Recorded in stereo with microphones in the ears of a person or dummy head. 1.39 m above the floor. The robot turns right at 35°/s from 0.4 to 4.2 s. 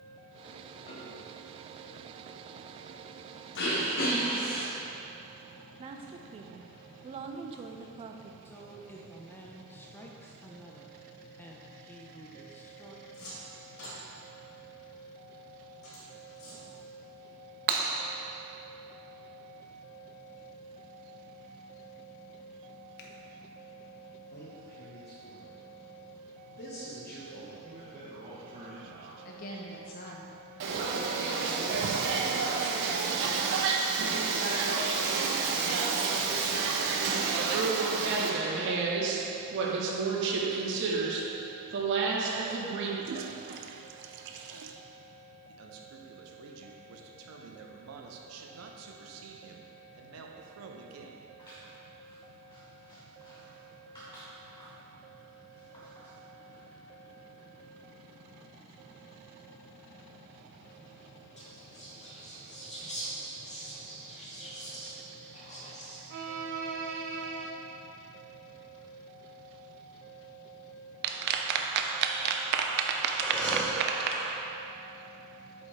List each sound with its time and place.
0.9 s a piano: 30° left (ahead or behind), 1.3 m; by 1.3 s 15° left (ahead or behind), 1.3 m
3.5 s throat clearing: 60° left (ahead or behind), 0.9 m; by 4.7 s 40° left (ahead or behind), 0.9 m
5.8 s a woman speaking: 30° right (ahead or behind), 0.5 m
8.4 s a woman speaking: 15° left (ahead or behind), 0.8 m
13.1 s a cupboard door: 65° left (ahead or behind), 2.5 m
17.7 s breaking glass: 55° right (ahead or behind), 0.9 m
23.0 s a finger snap: 55° left (ahead or behind), 0.7 m
24.3 s a man speaking: 50° left (ahead or behind), 1.5 m
27.6 s a man speaking: 30° right (ahead or behind), 1.2 m
29.2 s a woman speaking: 55° left (ahead or behind), 0.7 m
30.6 s frying: 60° right (ahead or behind), 1.0 m
37.4 s a woman speaking: 60° right (ahead or behind), 1.6 m
43.0 s a toilet flushing: 65° right (ahead or behind), 0.5 m
45.5 s a man speaking: 85° right, 0.9 m
51.4 s scissors: 20° left (ahead or behind), 2.5 m
61.4 s whispering: 35° left (ahead or behind), 1.2 m
66.1 s a violin: 65° right (ahead or behind), 0.8 m
71.0 s a clap: 55° right (ahead or behind), 0.6 m
73.2 s breathing: 5° left (ahead or behind), 0.8 m